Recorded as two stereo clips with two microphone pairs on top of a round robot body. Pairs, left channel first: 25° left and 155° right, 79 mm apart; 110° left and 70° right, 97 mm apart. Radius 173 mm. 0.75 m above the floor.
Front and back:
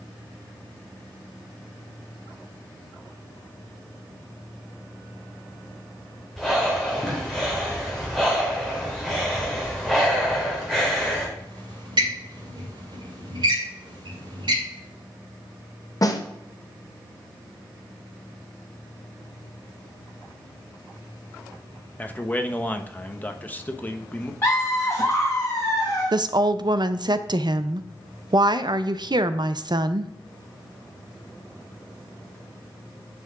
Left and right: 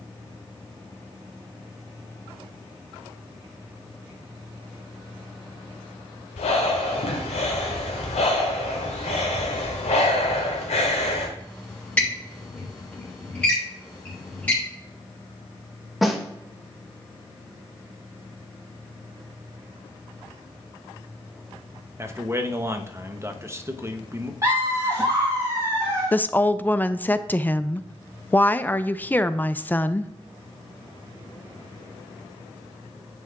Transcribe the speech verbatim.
After waiting a long time, Doctor Stukely removed... This old woman said to him, "Why are you here, my son?"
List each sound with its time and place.
6.4 s breathing: 120° left, 0.8 m
11.4 s a squeak: 170° right, 3 m
16.0 s a snare drum: 25° left, 1.2 m
22.0 s a man speaking: 10° right, 1.0 m
24.4 s laughter: 10° right, 1.4 m
26.1 s a woman speaking: 175° left, 0.5 m